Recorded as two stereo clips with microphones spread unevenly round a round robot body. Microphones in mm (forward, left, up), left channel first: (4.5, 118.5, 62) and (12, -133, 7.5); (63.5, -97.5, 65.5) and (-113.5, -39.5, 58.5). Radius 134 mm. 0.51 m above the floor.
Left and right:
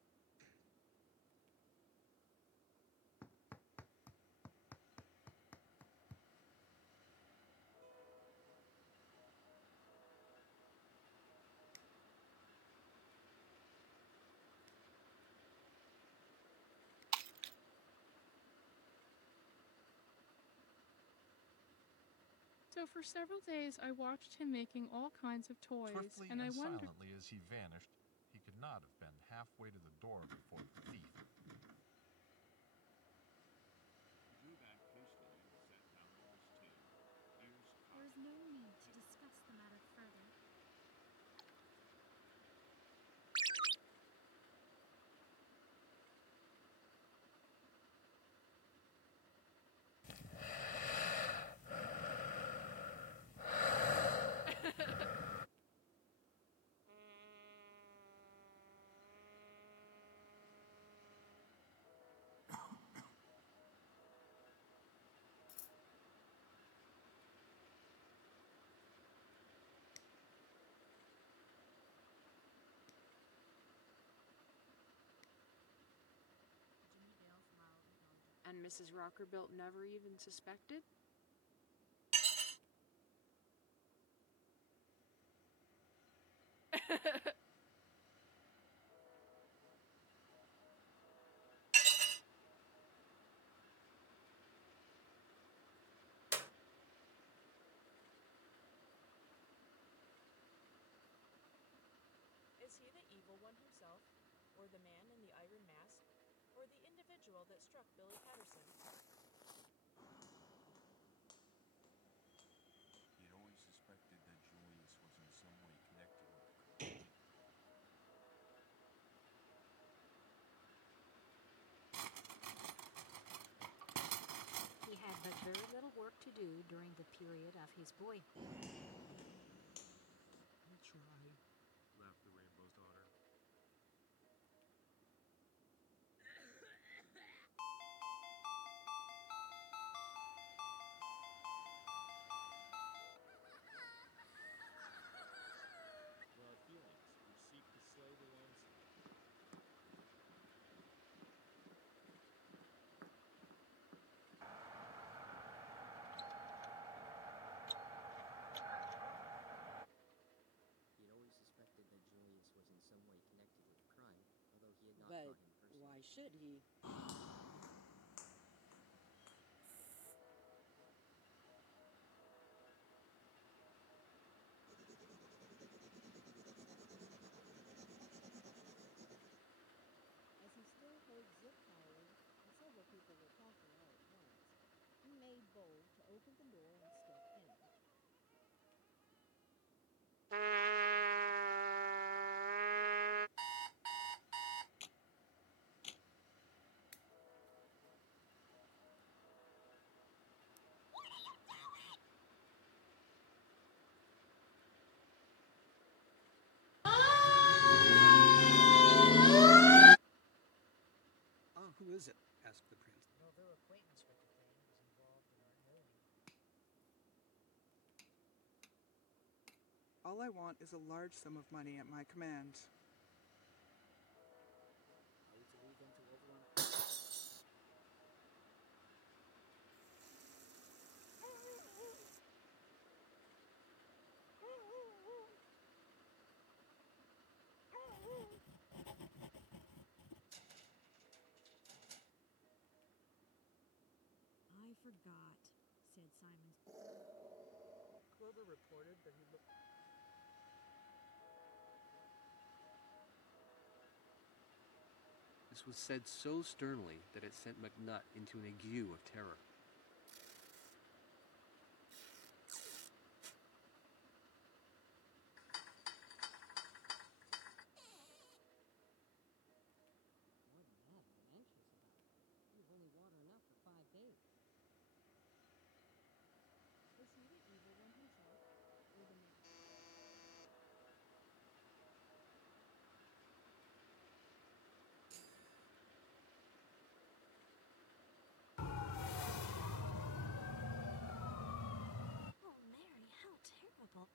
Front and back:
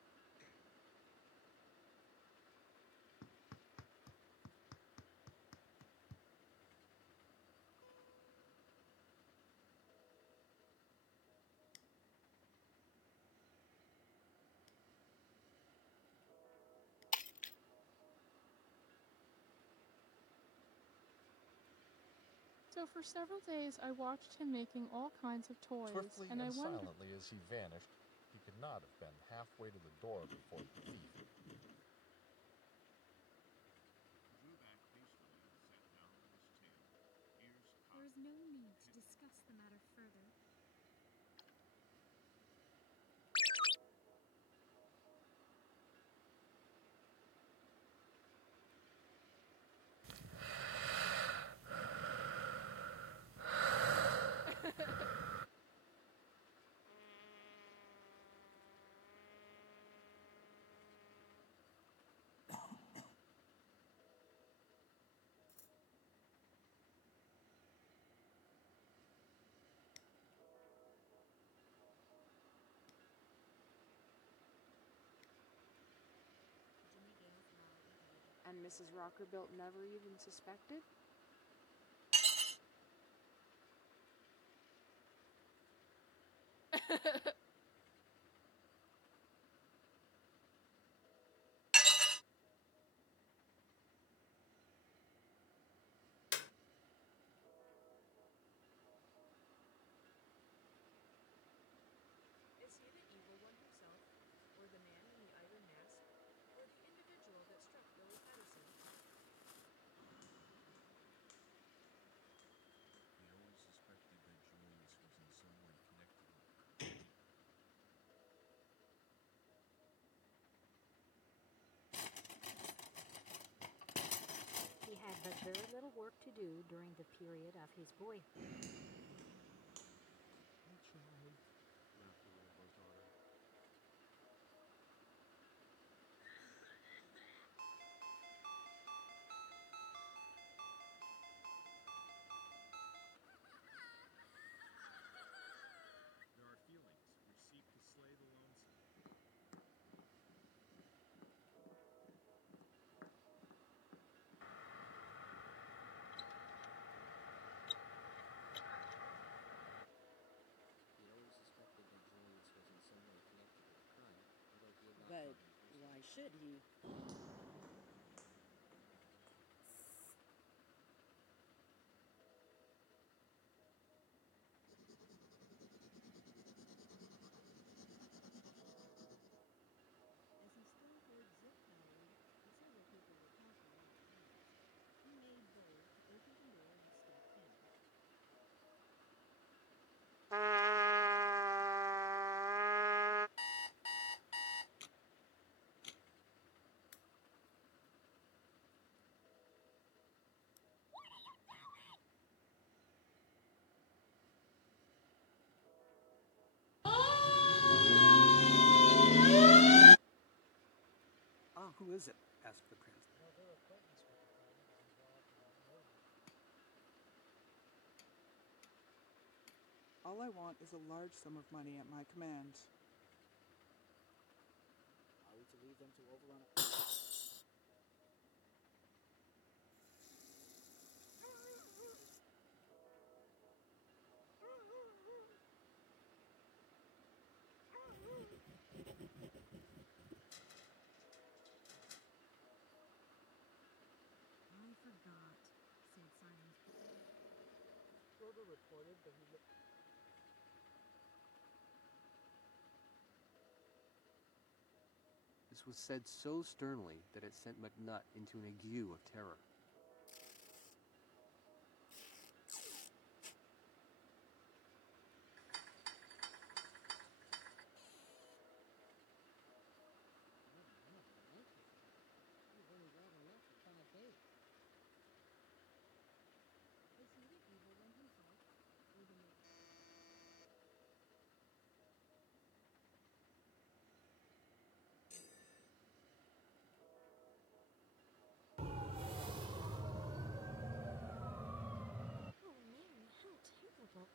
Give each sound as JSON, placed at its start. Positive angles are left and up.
{"t": 0.4, "sound": "a gunshot", "azimuth_deg": -55}
{"t": 3.2, "sound": "hammering", "azimuth_deg": 10}
{"t": 7.8, "sound": "a guitar", "azimuth_deg": -25}
{"t": 11.7, "sound": "a finger snap", "azimuth_deg": -5}
{"t": 17.1, "sound": "breaking glass", "azimuth_deg": -65}
{"t": 22.7, "sound": "a woman speaking", "azimuth_deg": 120}
{"t": 25.9, "sound": "a man speaking", "azimuth_deg": -85}
{"t": 30.2, "sound": "a rattle", "azimuth_deg": -70}
{"t": 34.3, "sound": "a man speaking", "azimuth_deg": -25}
{"t": 37.9, "sound": "a woman speaking", "azimuth_deg": -55}
{"t": 41.4, "sound": "a splash", "azimuth_deg": 5}
{"t": 43.4, "sound": "a ringtone", "azimuth_deg": -65}
{"t": 50.0, "sound": "breathing", "azimuth_deg": 155}
{"t": 54.5, "sound": "laughter", "azimuth_deg": 95}
{"t": 56.9, "sound": "a trumpet", "azimuth_deg": -35}
{"t": 62.5, "sound": "a cough", "azimuth_deg": -75}
{"t": 65.5, "sound": "scissors", "azimuth_deg": 60}
{"t": 70.0, "sound": "a finger snap", "azimuth_deg": 15}
{"t": 76.8, "sound": "a woman speaking", "azimuth_deg": -70}
{"t": 78.4, "sound": "a woman speaking", "azimuth_deg": 55}
{"t": 82.1, "sound": "dishes clattering", "azimuth_deg": -145}
{"t": 86.7, "sound": "laughter", "azimuth_deg": -55}
{"t": 91.7, "sound": "dishes clattering", "azimuth_deg": -115}
{"t": 96.3, "sound": "a clap", "azimuth_deg": -15}
{"t": 102.6, "sound": "a woman speaking", "azimuth_deg": 20}
{"t": 108.1, "sound": "footsteps", "azimuth_deg": 10}
{"t": 110.0, "sound": "footsteps", "azimuth_deg": 15}
{"t": 113.2, "sound": "a man speaking", "azimuth_deg": 5}
{"t": 116.8, "sound": "a gunshot", "azimuth_deg": -25}
{"t": 121.9, "sound": "a drawer", "azimuth_deg": -70}
{"t": 124.9, "sound": "a woman speaking", "azimuth_deg": 65}
{"t": 128.3, "sound": "footsteps", "azimuth_deg": -165}
{"t": 130.7, "sound": "a man speaking", "azimuth_deg": 50}
{"t": 136.2, "sound": "a cough", "azimuth_deg": -5}
{"t": 137.6, "sound": "a ringtone", "azimuth_deg": 110}
{"t": 143.3, "sound": "laughter", "azimuth_deg": 15}
{"t": 146.3, "sound": "a man speaking", "azimuth_deg": -20}
{"t": 149.0, "sound": "tapping", "azimuth_deg": -40}
{"t": 154.4, "sound": "a doorbell", "azimuth_deg": -15}
{"t": 161.0, "sound": "a man speaking", "azimuth_deg": -45}
{"t": 165.0, "sound": "a woman speaking", "azimuth_deg": -50}
{"t": 166.8, "sound": "footsteps", "azimuth_deg": 95}
{"t": 169.6, "sound": "a hiss", "azimuth_deg": -40}
{"t": 174.7, "sound": "writing", "azimuth_deg": -25}
{"t": 180.4, "sound": "a woman speaking", "azimuth_deg": 20}
{"t": 186.8, "sound": "laughter", "azimuth_deg": -5}
{"t": 190.3, "sound": "a trumpet", "azimuth_deg": -125}
{"t": 193.4, "sound": "an alarm clock", "azimuth_deg": -75}
{"t": 194.8, "sound": "a camera shutter", "azimuth_deg": 25}
{"t": 196.9, "sound": "a pop", "azimuth_deg": 5}
{"t": 200.9, "sound": "a shout", "azimuth_deg": 65}
{"t": 206.8, "sound": "a siren", "azimuth_deg": 45}
{"t": 211.6, "sound": "a man speaking", "azimuth_deg": -95}
{"t": 213.2, "sound": "a man speaking", "azimuth_deg": 55}
{"t": 216.3, "sound": "chopping", "azimuth_deg": 0}
{"t": 220.0, "sound": "a woman speaking", "azimuth_deg": 40}
{"t": 225.2, "sound": "a man speaking", "azimuth_deg": -75}
{"t": 226.6, "sound": "breaking glass", "azimuth_deg": -35}
{"t": 229.7, "sound": "a running tap", "azimuth_deg": -40}
{"t": 231.2, "sound": "a dog barking", "azimuth_deg": 25}
{"t": 237.9, "sound": "writing", "azimuth_deg": 100}
{"t": 240.3, "sound": "a cupboard door", "azimuth_deg": -25}
{"t": 244.5, "sound": "a woman speaking", "azimuth_deg": 25}
{"t": 246.7, "sound": "an explosion", "azimuth_deg": -10}
{"t": 248.1, "sound": "a woman speaking", "azimuth_deg": 45}
{"t": 249.5, "sound": "a trumpet", "azimuth_deg": 30}
{"t": 255.5, "sound": "a man speaking", "azimuth_deg": 50}
{"t": 260.1, "sound": "tape being pulled", "azimuth_deg": -60}
{"t": 265.4, "sound": "a rattle", "azimuth_deg": 140}
{"t": 267.8, "sound": "a cupboard door", "azimuth_deg": 0}
{"t": 270.5, "sound": "a man speaking", "azimuth_deg": -50}
{"t": 276.9, "sound": "a woman speaking", "azimuth_deg": 40}
{"t": 279.4, "sound": "a buzzer", "azimuth_deg": 30}
{"t": 285.1, "sound": "a chime", "azimuth_deg": -70}
{"t": 288.6, "sound": "a siren", "azimuth_deg": 110}
{"t": 292.4, "sound": "a woman speaking", "azimuth_deg": 95}